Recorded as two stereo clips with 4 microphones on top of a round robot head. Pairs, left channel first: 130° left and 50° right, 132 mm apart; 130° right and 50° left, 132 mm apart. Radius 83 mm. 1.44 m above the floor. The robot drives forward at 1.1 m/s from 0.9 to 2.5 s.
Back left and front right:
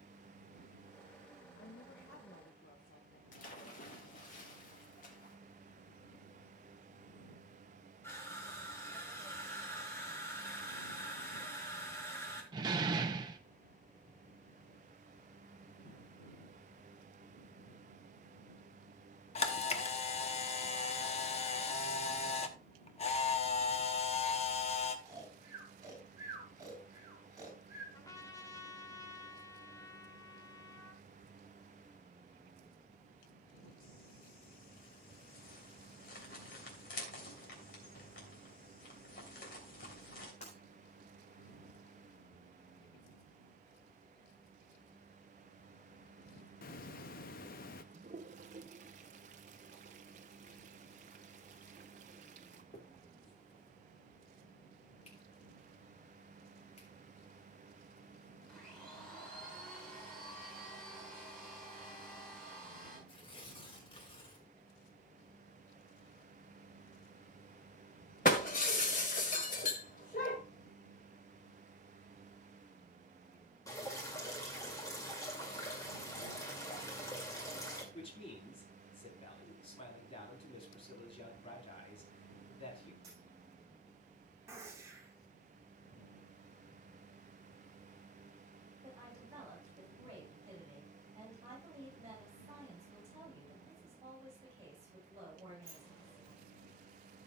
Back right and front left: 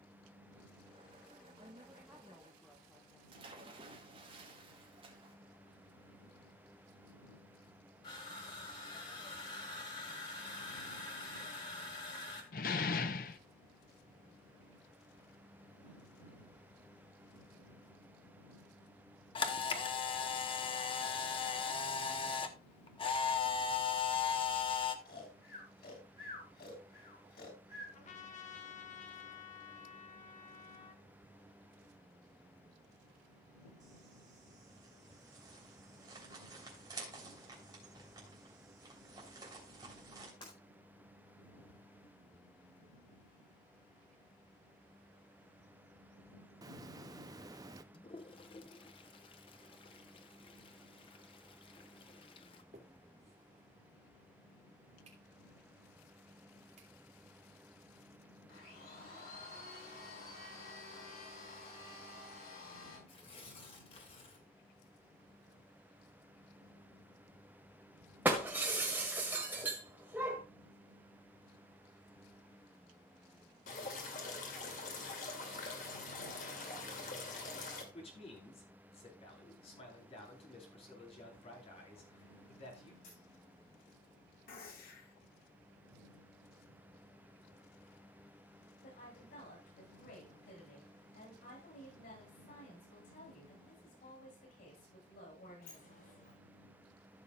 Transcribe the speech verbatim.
Which means, said Melanie, smiling down into Miss Priscilla's young bright eyes, that you... That I developed with great rapidity, and I believe that science will tell you that this is always the case with low organisms.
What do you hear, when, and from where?
1.6 s a woman speaking: 105° left, 0.9 m; by 3.2 s 145° left, 1.5 m
3.3 s a splash: 100° left, 2 m
8.0 s crushing: 170° right, 1.3 m
12.5 s a door slam: 110° right, 0.7 m
19.4 s a camera shutter: 175° left, 1.0 m
25.1 s snoring: 115° right, 3.5 m
27.9 s a trumpet: 165° right, 1.4 m
33.8 s crumpling: 110° left, 3 m
40.4 s breaking glass: 175° left, 4 m
46.6 s a hiss: 115° left, 0.6 m
47.9 s a toilet flushing: 80° right, 0.6 m
52.7 s a finger snap: 90° left, 2.5 m
58.5 s a blender: 145° right, 5.5 m
63.1 s tearing paper: straight behind, 1.7 m
68.2 s breaking glass: 125° left, 1.5 m
73.7 s dripping: 160° right, 2 m
77.9 s a man speaking: straight behind, 4 m
83.0 s a dropped coin: 115° right, 9 m
84.5 s a gunshot: 120° right, 2.0 m
88.8 s a woman speaking: 115° right, 8.5 m
95.6 s a sliding door: 120° right, 8 m